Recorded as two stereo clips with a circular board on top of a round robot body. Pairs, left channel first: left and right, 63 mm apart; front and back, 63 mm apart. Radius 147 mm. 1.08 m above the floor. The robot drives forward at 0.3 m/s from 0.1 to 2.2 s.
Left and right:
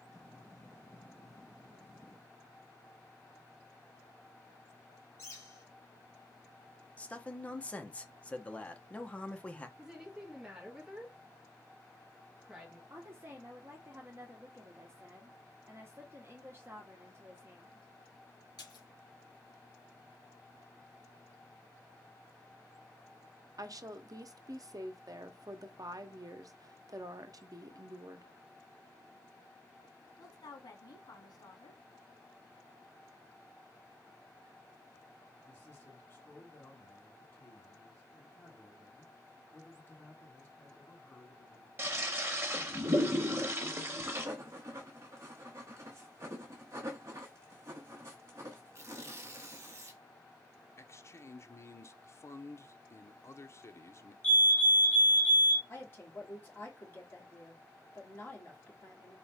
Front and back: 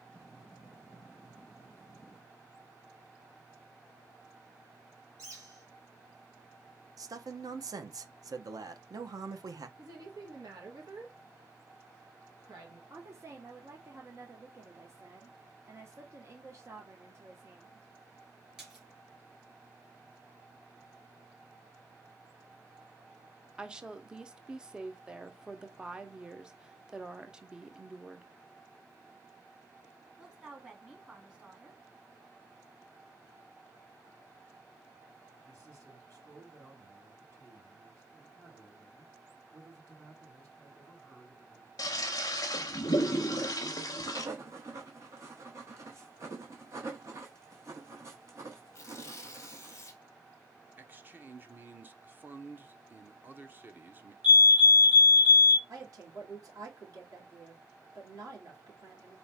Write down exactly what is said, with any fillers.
Stuff and nonsense, said the lad. No harm if we have. Is anything the matter with her? Cried he. All the same, I would like to have another look at it, I said, and I slipped an English sovereign into his hand. I shall at least be safe there for the five years that are to be endured. Wilt thou wed me, farmer's daughter? This is a story down there at the table. It's kind of again. What is the happiest I've ever heard of it? Exchange means fund in other cities. I obtained what roots I could get that year, but not enough to plant any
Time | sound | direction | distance
5.2 | a bird | 145° left | 2.5 m
7.0 | a man speaking | 160° left | 0.9 m
9.8 | a woman speaking | 170° right | 1.3 m
12.9 | a woman speaking | 135° right | 1.1 m
18.6 | a splash | 100° left | 2.5 m
23.6 | a woman speaking | 105° right | 0.9 m
30.2 | a woman speaking | 105° left | 2.5 m
35.4 | a man speaking | 150° left | 3.5 m
41.8 | a toilet flushing | 35° right | 0.6 m
44.0 | writing | 135° right | 0.6 m
48.8 | tearing paper | 45° right | 1.0 m
50.8 | a man speaking | 125° left | 1.0 m
54.2 | a fire alarm | 110° left | 1.6 m
55.7 | a woman speaking | 150° left | 2.5 m